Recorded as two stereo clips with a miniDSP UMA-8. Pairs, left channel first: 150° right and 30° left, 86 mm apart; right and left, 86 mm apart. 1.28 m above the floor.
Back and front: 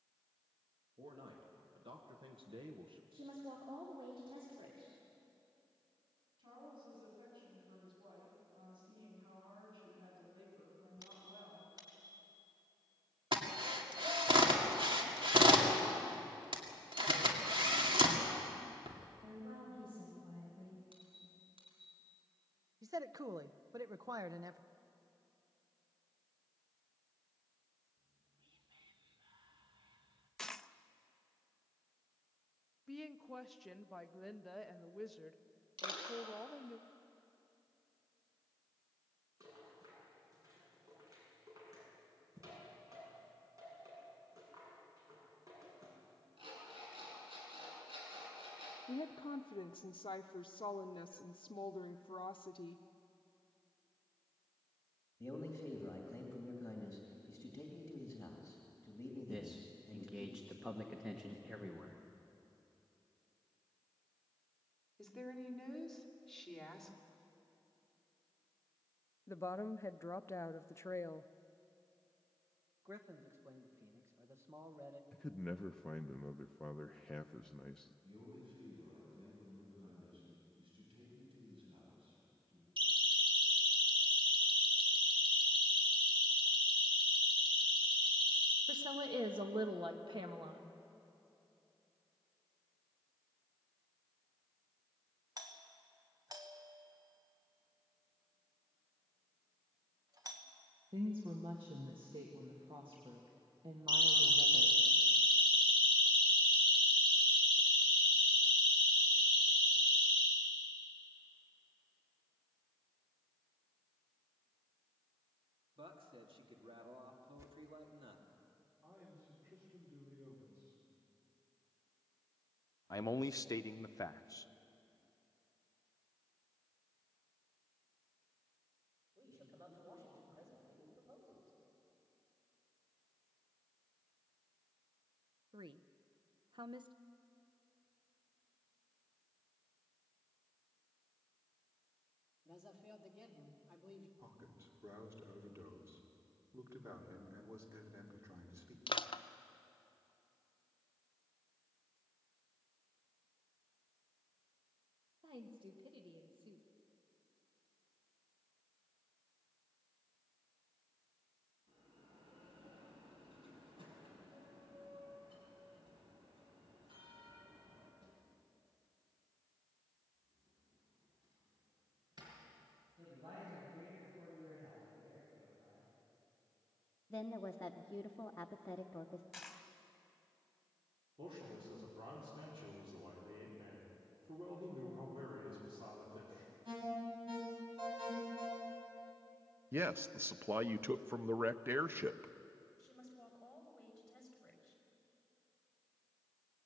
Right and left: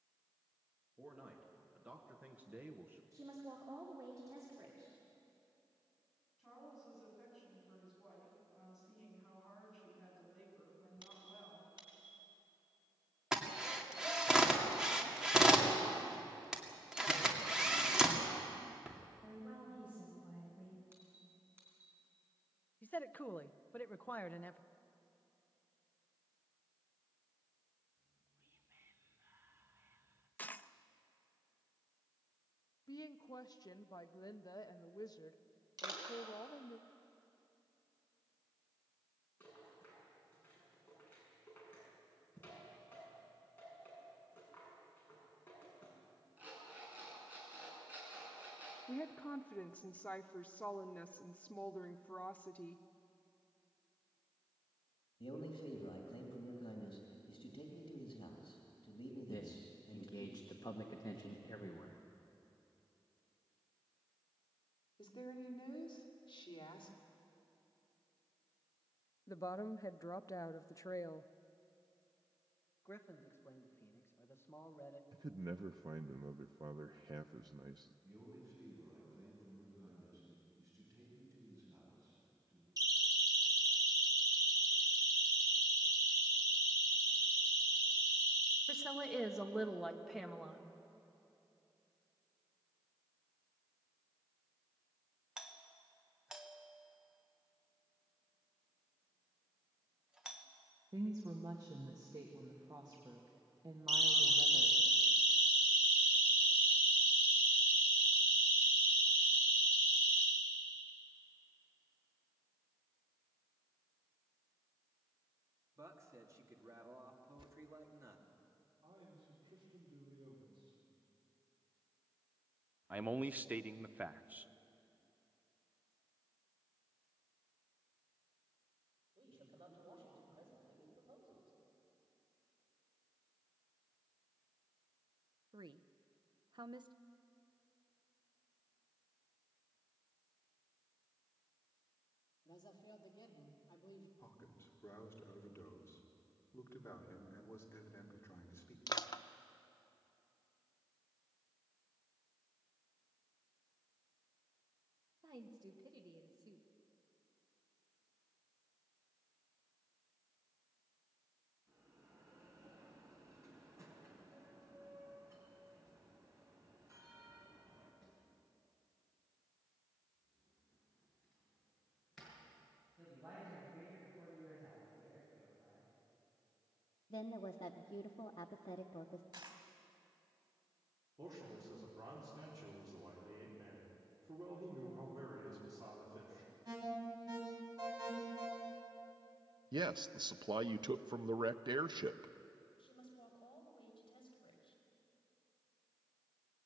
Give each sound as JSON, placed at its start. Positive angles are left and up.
{"t": 1.0, "sound": "a man speaking", "azimuth_deg": 15, "distance_m": 2.0}
{"t": 3.1, "sound": "a woman speaking", "azimuth_deg": 40, "distance_m": 2.5}
{"t": 6.4, "sound": "a woman speaking", "azimuth_deg": 0, "distance_m": 10.0}
{"t": 11.0, "sound": "a squeak", "azimuth_deg": 70, "distance_m": 3.0}
{"t": 13.3, "sound": "a drill", "azimuth_deg": 10, "distance_m": 2.0}
{"t": 19.2, "sound": "a woman speaking", "azimuth_deg": 15, "distance_m": 5.5}
{"t": 20.9, "sound": "a squeak", "azimuth_deg": 30, "distance_m": 4.0}
{"t": 22.8, "sound": "a man speaking", "azimuth_deg": -20, "distance_m": 0.6}
{"t": 28.0, "sound": "whispering", "azimuth_deg": 30, "distance_m": 0.9}
{"t": 30.4, "sound": "a dropped coin", "azimuth_deg": -75, "distance_m": 0.5}
{"t": 32.9, "sound": "a woman speaking", "azimuth_deg": -60, "distance_m": 0.8}
{"t": 35.8, "sound": "crushing", "azimuth_deg": 50, "distance_m": 4.5}
{"t": 39.4, "sound": "a rattle", "azimuth_deg": -20, "distance_m": 7.0}
{"t": 46.4, "sound": "an alarm clock", "azimuth_deg": 20, "distance_m": 8.0}
{"t": 48.9, "sound": "a woman speaking", "azimuth_deg": -165, "distance_m": 0.6}
{"t": 55.2, "sound": "a man speaking", "azimuth_deg": -80, "distance_m": 2.5}
{"t": 59.3, "sound": "a man speaking", "azimuth_deg": -55, "distance_m": 1.5}
{"t": 65.0, "sound": "a woman speaking", "azimuth_deg": -65, "distance_m": 2.5}
{"t": 69.3, "sound": "a woman speaking", "azimuth_deg": -115, "distance_m": 0.5}
{"t": 72.8, "sound": "a man speaking", "azimuth_deg": -30, "distance_m": 1.4}
{"t": 75.1, "sound": "a man speaking", "azimuth_deg": 125, "distance_m": 0.5}
{"t": 78.0, "sound": "a man speaking", "azimuth_deg": 35, "distance_m": 9.0}
{"t": 82.8, "sound": "a siren", "azimuth_deg": 45, "distance_m": 4.0}
{"t": 88.7, "sound": "a woman speaking", "azimuth_deg": 5, "distance_m": 1.7}
{"t": 95.4, "sound": "a doorbell", "azimuth_deg": 10, "distance_m": 1.4}
{"t": 100.9, "sound": "a woman speaking", "azimuth_deg": 45, "distance_m": 1.9}
{"t": 103.9, "sound": "a siren", "azimuth_deg": 0, "distance_m": 4.5}
{"t": 115.8, "sound": "a man speaking", "azimuth_deg": 35, "distance_m": 2.5}
{"t": 117.4, "sound": "tearing paper", "azimuth_deg": 80, "distance_m": 1.3}
{"t": 118.8, "sound": "a man speaking", "azimuth_deg": 85, "distance_m": 3.5}
{"t": 122.9, "sound": "a man speaking", "azimuth_deg": 160, "distance_m": 0.6}
{"t": 129.2, "sound": "a man speaking", "azimuth_deg": 80, "distance_m": 6.5}
{"t": 135.5, "sound": "a woman speaking", "azimuth_deg": 55, "distance_m": 0.6}
{"t": 142.4, "sound": "a man speaking", "azimuth_deg": -55, "distance_m": 2.5}
{"t": 144.2, "sound": "a man speaking", "azimuth_deg": -30, "distance_m": 2.5}
{"t": 148.9, "sound": "crushing", "azimuth_deg": -130, "distance_m": 0.6}
{"t": 155.2, "sound": "a woman speaking", "azimuth_deg": 50, "distance_m": 1.6}
{"t": 161.7, "sound": "a bell", "azimuth_deg": 35, "distance_m": 5.0}
{"t": 168.0, "sound": "a drawer", "azimuth_deg": -5, "distance_m": 7.5}
{"t": 173.0, "sound": "a man speaking", "azimuth_deg": 20, "distance_m": 8.5}
{"t": 177.1, "sound": "a woman speaking", "azimuth_deg": -90, "distance_m": 0.9}
{"t": 179.3, "sound": "a dropped coin", "azimuth_deg": 120, "distance_m": 2.5}
{"t": 181.2, "sound": "a man speaking", "azimuth_deg": 45, "distance_m": 4.5}
{"t": 186.7, "sound": "an alarm", "azimuth_deg": 45, "distance_m": 9.5}
{"t": 189.7, "sound": "a man speaking", "azimuth_deg": 90, "distance_m": 0.7}
{"t": 192.8, "sound": "a woman speaking", "azimuth_deg": -70, "distance_m": 5.5}